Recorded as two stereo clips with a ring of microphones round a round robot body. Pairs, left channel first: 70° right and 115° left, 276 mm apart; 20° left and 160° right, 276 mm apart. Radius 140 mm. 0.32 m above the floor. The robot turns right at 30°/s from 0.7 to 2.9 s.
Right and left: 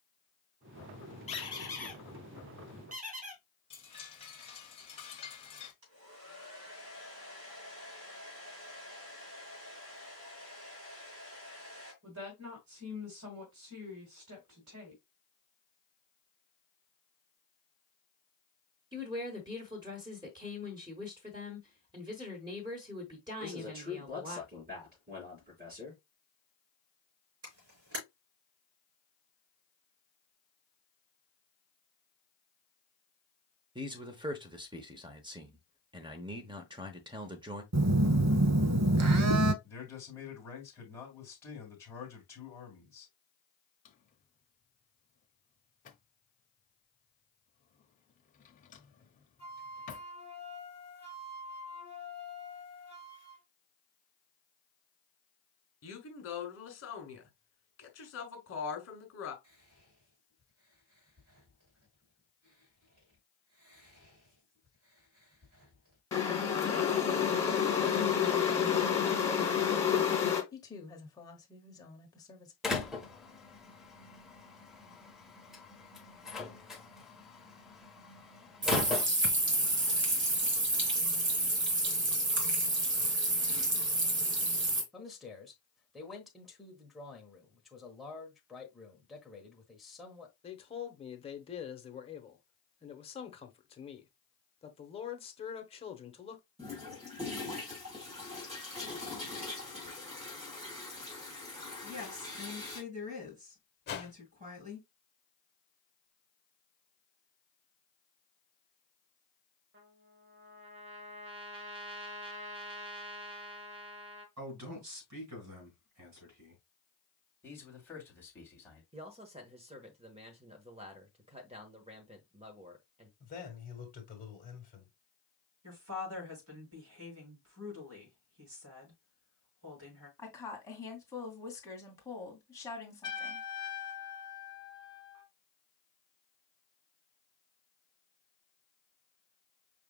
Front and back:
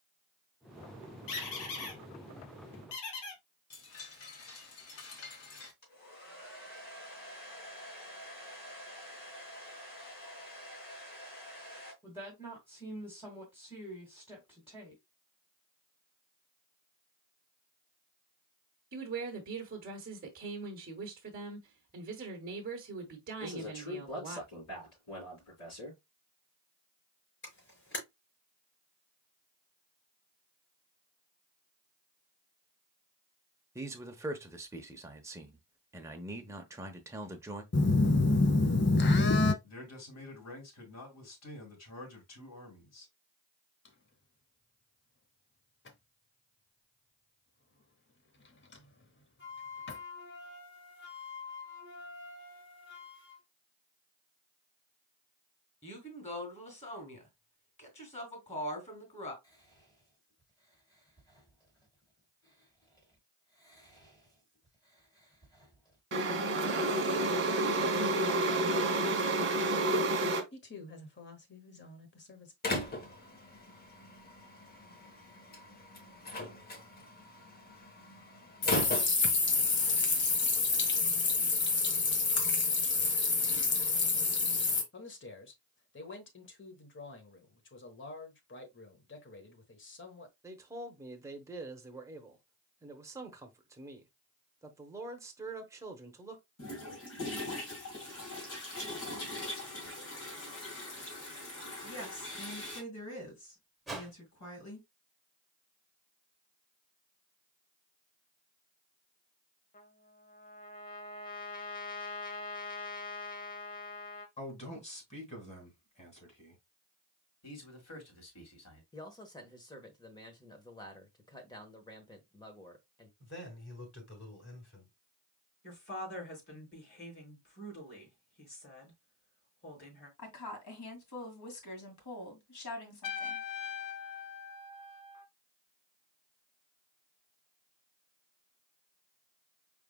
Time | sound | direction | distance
1.3 | a squeak | straight ahead | 1.7 m
3.7 | a chime | straight ahead | 1.6 m
5.8 | a hair dryer | 75° left | 2.5 m
12.0 | a woman speaking | 90° left | 2.5 m
18.9 | a woman speaking | 175° left | 1.3 m
23.4 | a man speaking | 50° left | 4 m
27.4 | a camera shutter | 75° left | 4 m
33.8 | a man speaking | 145° left | 0.8 m
37.7 | a phone buzzing | 75° left | 0.5 m
39.6 | a man speaking | 10° left | 2.5 m
43.9 | a drawer | 15° right | 0.9 m
49.4 | a flute | 45° left | 2.5 m
55.8 | a woman speaking | 40° right | 2 m
59.4 | whispering | 95° left | 2 m
66.1 | boiling | 140° right | 1.3 m
70.5 | a woman speaking | 5° left | 1.3 m
72.6 | a door slam | 25° left | 1.1 m
78.6 | a running tap | 65° left | 1.3 m
84.9 | a man speaking | 25° left | 1.2 m
90.4 | a man speaking | 95° right | 0.9 m
96.6 | a toilet flushing | 50° left | 2.5 m
101.8 | a woman speaking | 50° left | 4.5 m
103.9 | a whoosh | 70° right | 1.1 m
109.7 | a trumpet | 75° left | 1.0 m
114.4 | a man speaking | 90° left | 2.5 m
117.4 | a man speaking | 15° left | 2.5 m
118.9 | a man speaking | 80° left | 1.1 m
123.2 | a man speaking | 15° right | 2.5 m
125.6 | a woman speaking | 75° left | 3.5 m
130.2 | a woman speaking | 10° left | 2 m
133.0 | a trumpet | 10° left | 0.9 m